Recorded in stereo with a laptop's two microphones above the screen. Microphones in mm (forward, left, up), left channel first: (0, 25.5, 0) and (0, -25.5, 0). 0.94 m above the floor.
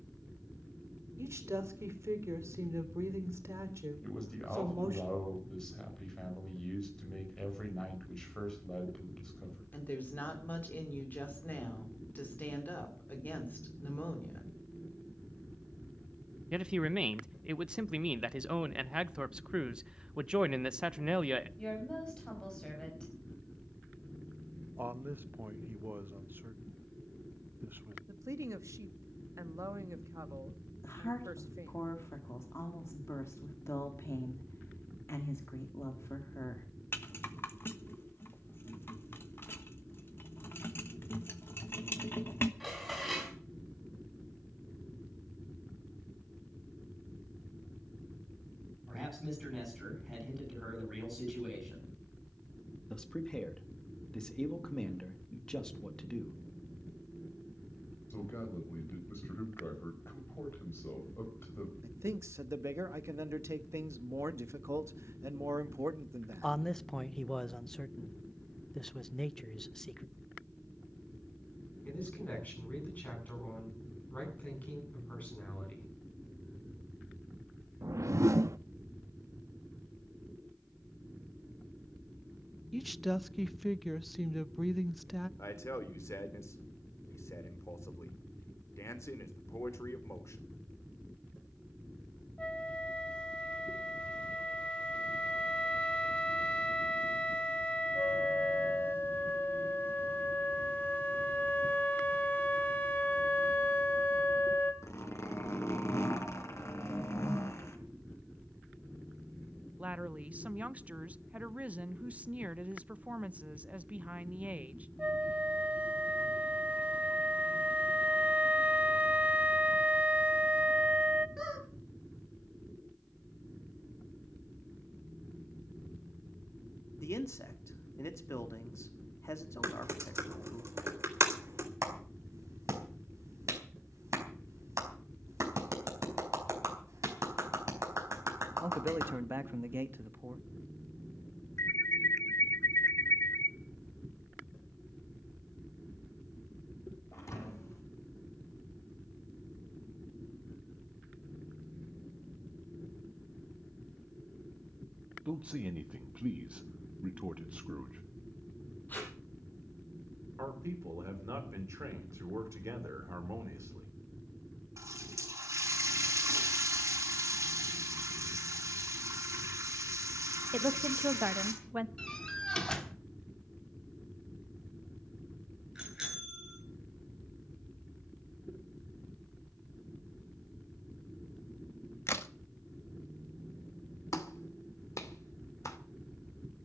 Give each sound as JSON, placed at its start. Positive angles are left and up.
{"t": 1.2, "sound": "a woman speaking", "side_deg": -65, "distance_m": 3.5}
{"t": 4.0, "sound": "a man speaking", "side_deg": 15, "distance_m": 4.5}
{"t": 9.7, "sound": "a woman speaking", "side_deg": 35, "distance_m": 3.5}
{"t": 16.5, "sound": "a man speaking", "side_deg": -20, "distance_m": 0.6}
{"t": 21.6, "sound": "a woman speaking", "side_deg": 15, "distance_m": 5.5}
{"t": 24.8, "sound": "a man speaking", "side_deg": -45, "distance_m": 0.8}
{"t": 28.1, "sound": "a woman speaking", "side_deg": -80, "distance_m": 1.1}
{"t": 30.8, "sound": "a woman speaking", "side_deg": 65, "distance_m": 1.6}
{"t": 36.9, "sound": "a rattle", "side_deg": 45, "distance_m": 1.3}
{"t": 42.6, "sound": "dishes clattering", "side_deg": 0, "distance_m": 5.0}
{"t": 48.9, "sound": "a man speaking", "side_deg": 0, "distance_m": 9.0}
{"t": 52.9, "sound": "a man speaking", "side_deg": 15, "distance_m": 1.4}
{"t": 58.1, "sound": "a man speaking", "side_deg": 50, "distance_m": 5.0}
{"t": 61.8, "sound": "a man speaking", "side_deg": -65, "distance_m": 1.1}
{"t": 66.4, "sound": "a man speaking", "side_deg": 10, "distance_m": 0.5}
{"t": 71.8, "sound": "a man speaking", "side_deg": 30, "distance_m": 9.5}
{"t": 77.8, "sound": "a whoosh", "side_deg": -85, "distance_m": 0.7}
{"t": 82.7, "sound": "a woman speaking", "side_deg": 0, "distance_m": 0.7}
{"t": 85.4, "sound": "a man speaking", "side_deg": 65, "distance_m": 2.5}
{"t": 92.4, "sound": "a flute", "side_deg": 20, "distance_m": 1.1}
{"t": 98.0, "sound": "a flute", "side_deg": 40, "distance_m": 2.5}
{"t": 104.8, "sound": "a zipper", "side_deg": 70, "distance_m": 4.5}
{"t": 109.8, "sound": "a woman speaking", "side_deg": -30, "distance_m": 0.7}
{"t": 115.0, "sound": "a flute", "side_deg": -30, "distance_m": 1.3}
{"t": 121.4, "sound": "a squeak", "side_deg": -10, "distance_m": 6.0}
{"t": 127.0, "sound": "a man speaking", "side_deg": 65, "distance_m": 1.5}
{"t": 129.6, "sound": "typing on a keyboard", "side_deg": -65, "distance_m": 4.0}
{"t": 131.8, "sound": "a clap", "side_deg": -90, "distance_m": 4.5}
{"t": 138.6, "sound": "a man speaking", "side_deg": -50, "distance_m": 1.3}
{"t": 141.6, "sound": "an alarm", "side_deg": 65, "distance_m": 0.6}
{"t": 147.1, "sound": "a thud", "side_deg": 75, "distance_m": 4.0}
{"t": 155.2, "sound": "a man speaking", "side_deg": -25, "distance_m": 0.9}
{"t": 158.9, "sound": "tape being pulled", "side_deg": 35, "distance_m": 5.5}
{"t": 160.4, "sound": "a man speaking", "side_deg": -75, "distance_m": 4.0}
{"t": 164.8, "sound": "a running tap", "side_deg": -90, "distance_m": 6.5}
{"t": 170.5, "sound": "a woman speaking", "side_deg": -35, "distance_m": 1.0}
{"t": 172.0, "sound": "a door slam", "side_deg": 15, "distance_m": 1.6}
{"t": 175.8, "sound": "a bicycle bell", "side_deg": -10, "distance_m": 9.5}
{"t": 182.1, "sound": "a crack", "side_deg": 60, "distance_m": 1.1}
{"t": 184.1, "sound": "a clap", "side_deg": 85, "distance_m": 2.5}